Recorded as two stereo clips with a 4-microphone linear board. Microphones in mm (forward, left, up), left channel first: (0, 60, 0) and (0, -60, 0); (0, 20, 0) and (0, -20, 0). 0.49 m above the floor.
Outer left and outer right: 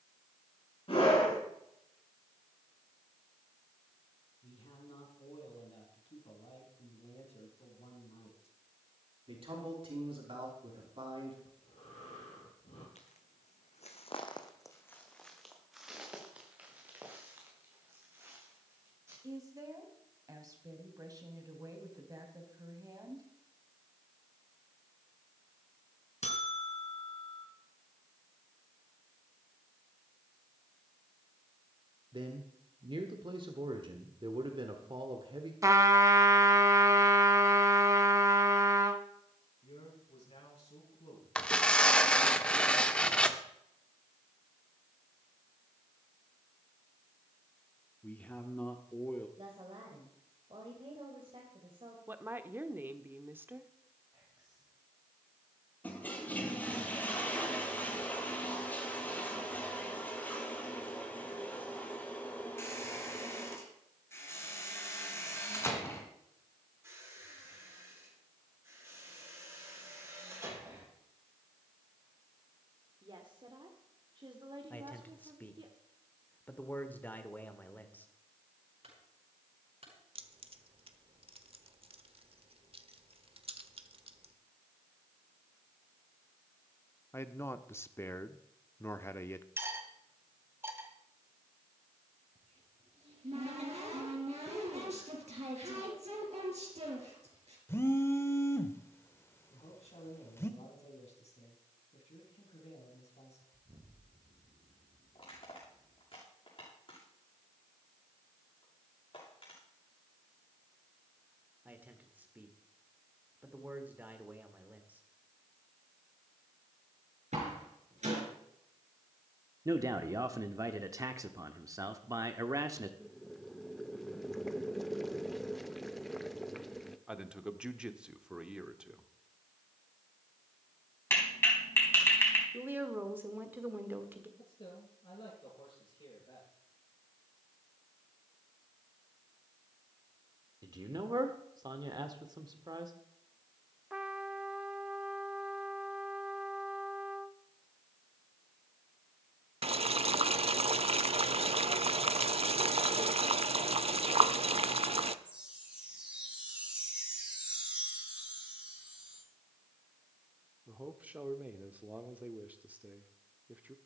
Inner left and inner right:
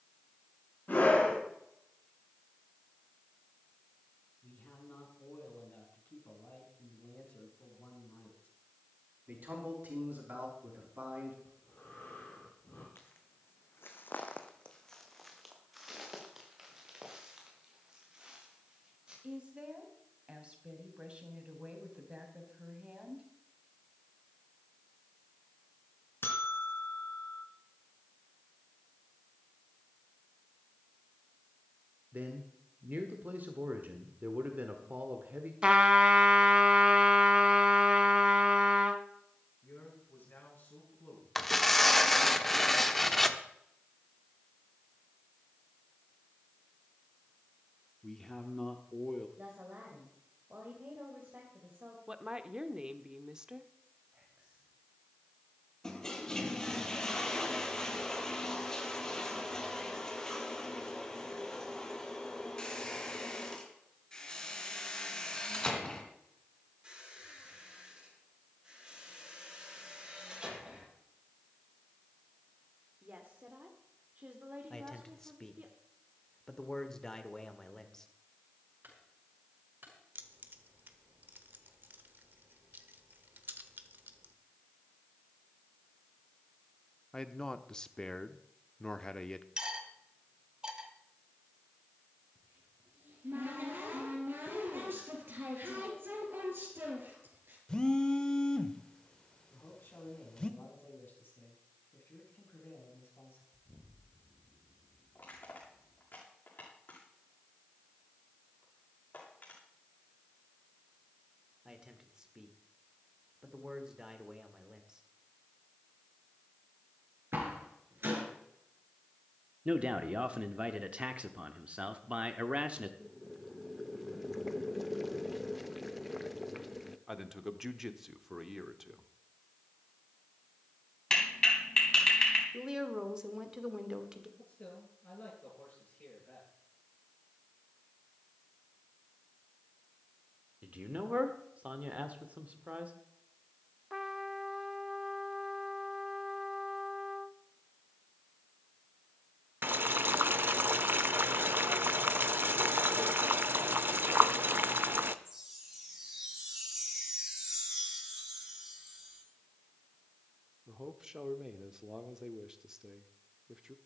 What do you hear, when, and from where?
0.9 s a scream: 50° left (ahead or behind), 5 m
4.4 s a man speaking: 60° left (ahead or behind), 4 m
9.3 s a man speaking: 50° right (ahead or behind), 5 m
11.4 s breathing: 70° left (ahead or behind), 4.5 m
12.9 s footsteps: 70° left (ahead or behind), 2 m; by 19.1 s 25° right (ahead or behind), 7 m
19.2 s a woman speaking: 30° right (ahead or behind), 3 m
26.2 s a buzzer: 75° left (ahead or behind), 2.5 m
32.1 s a man speaking: 45° right (ahead or behind), 1.5 m
35.6 s a trumpet: 25° right (ahead or behind), 1.0 m
39.6 s a man speaking: 65° left (ahead or behind), 6.5 m
41.4 s tearing paper: 10° left (ahead or behind), 0.9 m
48.0 s a man speaking: 15° left (ahead or behind), 1.0 m
49.4 s a woman speaking: 45° right (ahead or behind), 2.5 m
52.1 s a woman speaking: 15° right (ahead or behind), 0.9 m
54.1 s whispering: 35° right (ahead or behind), 2.5 m
55.8 s a toilet flushing: 15° left (ahead or behind), 2.0 m
62.6 s a squeak: 20° left (ahead or behind), 2.5 m
66.8 s a squeak: 20° right (ahead or behind), 9.5 m
73.0 s a woman speaking: 40° right (ahead or behind), 1.6 m
74.7 s a man speaking: 15° left (ahead or behind), 1.4 m
78.8 s a clunk: 60° right (ahead or behind), 6.5 m
80.2 s keys jangling: 55° right (ahead or behind), 1.1 m
87.1 s a man speaking: 20° left (ahead or behind), 0.7 m
89.6 s cutlery clinking: 20° right (ahead or behind), 1.6 m
92.3 s a cupboard door: 70° right (ahead or behind), 4.5 m
97.7 s a phone buzzing: 20° left (ahead or behind), 0.9 m
99.5 s a man speaking: 65° left (ahead or behind), 5 m
103.5 s an explosion: 80° right, 3 m
105.2 s crushing: 50° left (ahead or behind), 6 m
111.7 s a man speaking: 15° right (ahead or behind), 1.8 m
117.3 s a door slam: 75° right (ahead or behind), 5 m
119.7 s a man speaking: 25° right (ahead or behind), 0.8 m
123.0 s boiling: centre (ahead or behind), 0.6 m
127.1 s a man speaking: 5° right (ahead or behind), 0.9 m
131.1 s a clap: 20° left (ahead or behind), 3.5 m
132.5 s a woman speaking: 15° right (ahead or behind), 1.5 m
134.4 s a man speaking: 40° left (ahead or behind), 10 m
140.6 s a man speaking: 35° right (ahead or behind), 1.5 m
143.9 s a trumpet: 10° right (ahead or behind), 0.8 m
149.6 s boiling: 55° right (ahead or behind), 0.5 m
155.2 s a chime: 10° right (ahead or behind), 4.5 m
160.7 s a man speaking: 15° right (ahead or behind), 0.9 m